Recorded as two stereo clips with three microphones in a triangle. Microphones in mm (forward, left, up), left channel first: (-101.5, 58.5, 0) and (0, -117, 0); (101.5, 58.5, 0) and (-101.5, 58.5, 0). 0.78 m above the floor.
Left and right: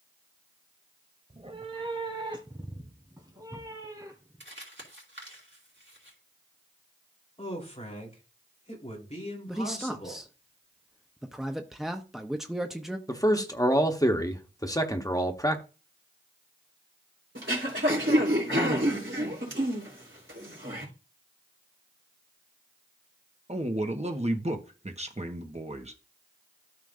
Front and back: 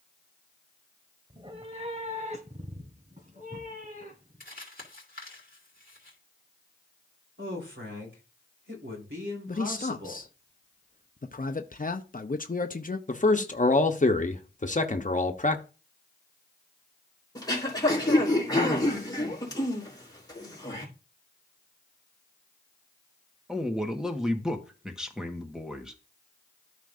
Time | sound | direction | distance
1.3 | a cat meowing | 120° right | 0.8 m
4.4 | crumpling | 40° right | 3 m
7.4 | a man speaking | 175° left | 3 m
9.5 | a man speaking | 25° left | 0.5 m
13.1 | a man speaking | 50° left | 0.8 m
17.4 | throat clearing | 70° right | 3 m
23.5 | a man speaking | 95° right | 1.1 m